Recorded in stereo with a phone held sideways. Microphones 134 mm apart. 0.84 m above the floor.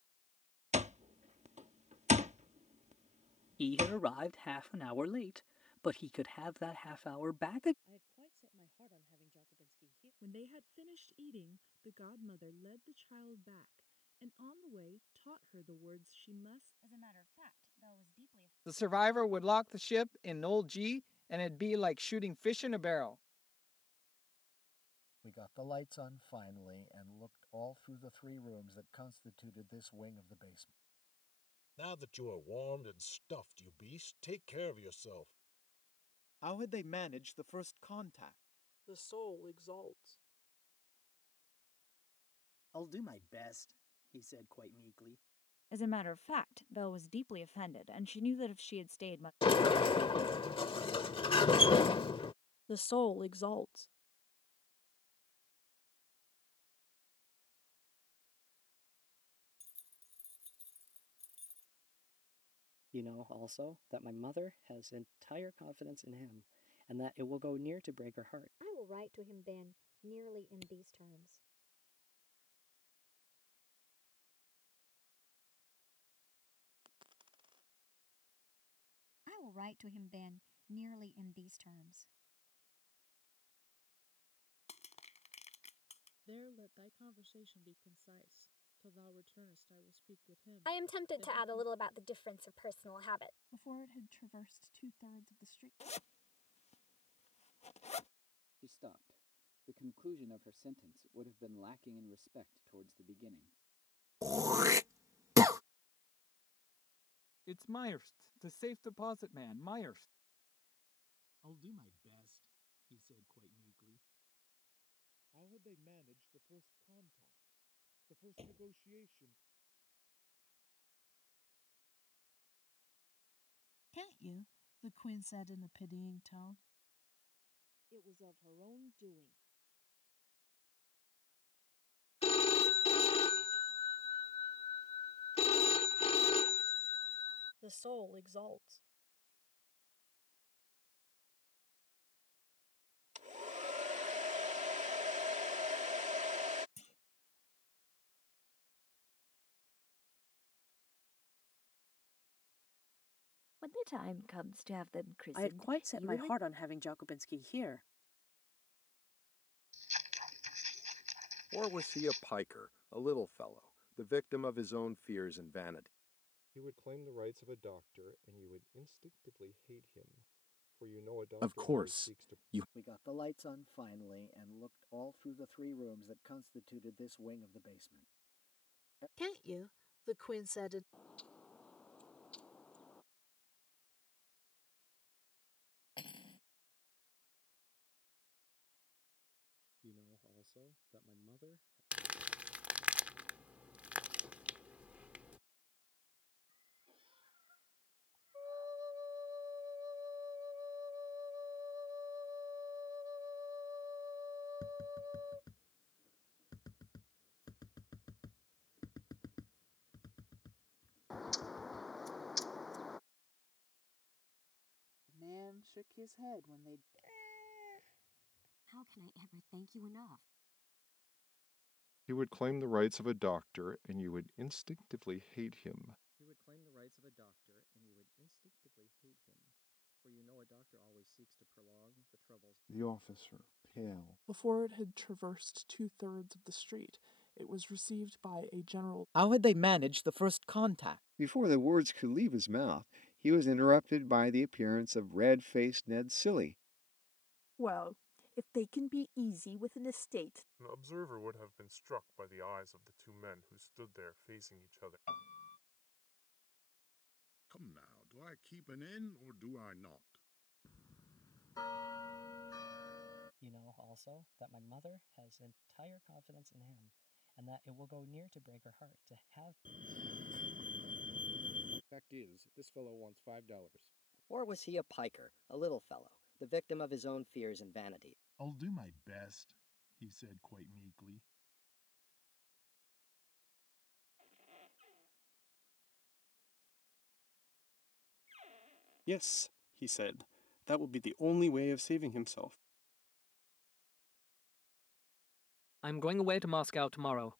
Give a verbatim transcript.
He had arrived half an hour late, but he could have that half hour back again. I had quite set my heart on having Jockobinski here. When they had finished eating, the godmother led the child back, and on the way taught her the words she must. As a matter of fact, Belle was deeply afraid. The survivor would lock the ship in Knoll G, and it'd be like shooting fish in a barrel. We got the lights on finally and looked all through the three rooms that constituted this wing of the basement. Now that you are warmed and stuffed, you beast, take care of yourself. How had they managed the first contact? The soul exalts. I'll do my best, he said quite meekly. As a matter of fact, Belle was deeply offended, and she knew that if she had stayed much... The soul exalts. You know also that my mother has entire confidence in him, and that it will go near to break her heart. I will write to him then, nearly in these terms. I will write to him then, nearly in these terms. There let thy conversation be concise. Till thou returnest, I will speak with him. I am tempted to add a little about the difference of personal habit. Before it had traversed two-thirds of the street. She stopped. The conclusion of her sentence would have been lacking in respect towards the beginning. It's Myers, the safe deposit man, Myers. I'll do my best, he said quite meekly. How had they managed the first contact? The first negotiation. Can't you? The queen said in a pitying tone. It was of her own doing. The soul exalts. When the time comes to have them christened... I had quite set my heart on having Jockobinski here. Or was he a piker, a little fellow, the victim of his own fears and vanity? He would claim the rights of a doctor, and you would instinctively hate him, for you know a doctor... Of course. Seeks to... you... We got the lights on finally, and looked all through the three rooms that constituted this wing of the basement. Can't you? The queen said... It... You know also that my mother... The man shook his head when they... How can I ever thank you enough? He would claim the rights of a doctor, and you would instinctively hate him. He would claim the rights of a doctor, and you would instinctively hate him, for you know a doctor always seeks to prolong the troubles. The officer, pale. Before it had traversed two-thirds of the street, it was received by a general... How had they managed the first contact? Before the words could leave his mouth, he was interrupted by the appearance of red-faced Ned Silly. Well... If they can be easy with an estate... An observer would have been struck by the eyes of the two men who stood there facing each other. Come now, do I keep an inn or do I not? You know also that my mother has entire confidence in him, and that it will go near to break her heart to have... Fact is, this fellow wants five dollars. Or was he a piker, a little fellow, the victim of his own fears and vanity? I'll do my best, he said quite meekly. Yes, he said. That will be the only way of saving himself. I'm going away to Moscow tomorrow.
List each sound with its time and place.
0.7 s an alarm clock: 60° right (ahead or behind)
3.6 s a man speaking: 5° left (ahead or behind)
7.8 s a woman speaking: 50° right (ahead or behind)
10.2 s a woman speaking: 60° right (ahead or behind)
16.8 s a woman speaking: 75° right (ahead or behind)
18.7 s a woman speaking: centre (ahead or behind)
25.2 s a man speaking: 40° left (ahead or behind)
31.8 s a man speaking: 60° left (ahead or behind)
36.4 s a man speaking: 60° left (ahead or behind)
38.9 s a woman speaking: 45° left (ahead or behind)
42.7 s a man speaking: 25° left (ahead or behind)
45.7 s a woman speaking: 55° left (ahead or behind)
49.4 s a sliding door: 40° left (ahead or behind)
52.7 s a woman speaking: 45° left (ahead or behind)
59.6 s keys jangling: 50° right (ahead or behind)
62.9 s a man speaking: 75° right (ahead or behind)
68.6 s a woman speaking: 65° right (ahead or behind)
70.6 s a camera shutter: 50° right (ahead or behind)
76.8 s a dropped coin: 40° right (ahead or behind)
79.3 s a woman speaking: 75° right (ahead or behind)
84.7 s crushing: 55° left (ahead or behind)
86.3 s a woman speaking: 45° right (ahead or behind)
90.7 s a woman speaking: 40° left (ahead or behind)
93.5 s a woman speaking: 85° left
95.8 s a zipper: 55° left (ahead or behind)
98.6 s a man speaking: 60° right (ahead or behind)
104.2 s throat clearing: 25° right (ahead or behind)
107.5 s a man speaking: 30° left (ahead or behind)
111.4 s a man speaking: 40° right (ahead or behind)
115.3 s a man speaking: 70° right (ahead or behind)
118.4 s a door slam: 50° right (ahead or behind)
123.9 s a woman speaking: 55° left (ahead or behind)
127.9 s a woman speaking: 85° right
132.2 s a phone ringing: 50° left (ahead or behind)
137.6 s a woman speaking: 70° right (ahead or behind)
143.2 s a hair dryer: 65° right (ahead or behind)
146.8 s a clunk: 60° left (ahead or behind)
153.6 s a woman speaking: 10° right (ahead or behind)
155.3 s a woman speaking: 20° left (ahead or behind)
159.7 s scissors: 60° right (ahead or behind)
161.5 s a man speaking: 20° left (ahead or behind)
166.6 s a man speaking: 70° right (ahead or behind)
171.4 s a man speaking: 40° right (ahead or behind)
172.8 s a man speaking: 45° left (ahead or behind)
179.2 s a woman speaking: 5° left (ahead or behind)
180.9 s a bird: 10° left (ahead or behind)
186.0 s cutlery clinking: 35° left (ahead or behind)
189.8 s a man speaking: 35° right (ahead or behind)
191.9 s crumpling: 10° right (ahead or behind)
196.5 s a cat meowing: 40° right (ahead or behind)
198.3 s a flute: 30° right (ahead or behind)
204.6 s tapping: 30° left (ahead or behind)
211.1 s a bird: centre (ahead or behind)
215.1 s a woman speaking: 30° right (ahead or behind)
216.9 s a cat meowing: 65° right (ahead or behind)
218.7 s a woman speaking: 30° right (ahead or behind)
222.1 s a man speaking: 5° right (ahead or behind)
226.2 s a man speaking: 30° right (ahead or behind)
232.7 s a man speaking: 35° left (ahead or behind)
234.3 s a woman speaking: 35° right (ahead or behind)
239.2 s a man speaking: 40° right (ahead or behind)
241.2 s a man speaking: 70° right (ahead or behind)
247.6 s a woman speaking: 15° left (ahead or behind)
250.6 s a man speaking: 25° right (ahead or behind)
255.1 s a piano: 70° left (ahead or behind)
257.5 s a man speaking: centre (ahead or behind)
260.6 s a bell: 30° left (ahead or behind)
263.4 s a man speaking: 60° right (ahead or behind)
269.6 s a fire alarm: 85° right
271.9 s a man speaking: 50° right (ahead or behind)
274.3 s a man speaking: 55° left (ahead or behind)
278.4 s a man speaking: 5° right (ahead or behind)
284.2 s a squeak: 60° right (ahead or behind)
289.1 s a man speaking: 65° left (ahead or behind)
295.8 s a man speaking: 10° left (ahead or behind)